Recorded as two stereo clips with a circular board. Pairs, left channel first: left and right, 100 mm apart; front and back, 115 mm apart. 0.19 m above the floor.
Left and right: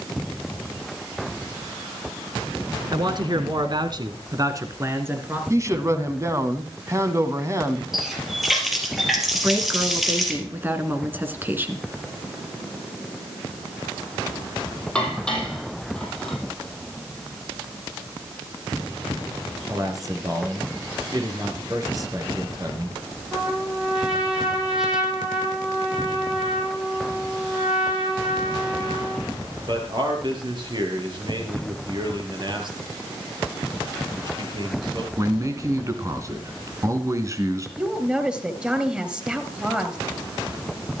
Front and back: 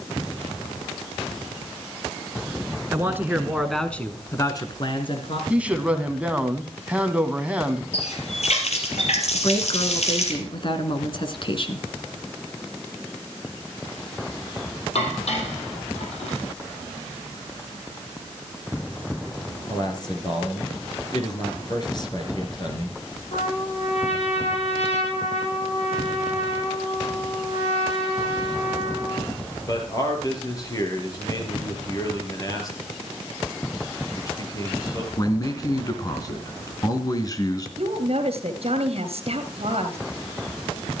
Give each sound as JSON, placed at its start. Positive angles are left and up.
{"t": 2.9, "sound": "a man speaking", "azimuth_deg": -120, "distance_m": 2.0}
{"t": 5.5, "sound": "a man speaking", "azimuth_deg": -110, "distance_m": 1.7}
{"t": 7.9, "sound": "a running tap", "azimuth_deg": 0, "distance_m": 3.0}
{"t": 9.3, "sound": "a woman speaking", "azimuth_deg": -25, "distance_m": 1.9}
{"t": 14.9, "sound": "dishes clattering", "azimuth_deg": 10, "distance_m": 4.0}
{"t": 19.7, "sound": "a man speaking", "azimuth_deg": -45, "distance_m": 3.5}
{"t": 23.3, "sound": "a trumpet", "azimuth_deg": -10, "distance_m": 6.0}
{"t": 29.7, "sound": "a man speaking", "azimuth_deg": -55, "distance_m": 4.5}
{"t": 35.2, "sound": "a man speaking", "azimuth_deg": -45, "distance_m": 1.9}
{"t": 37.8, "sound": "a woman speaking", "azimuth_deg": -170, "distance_m": 2.5}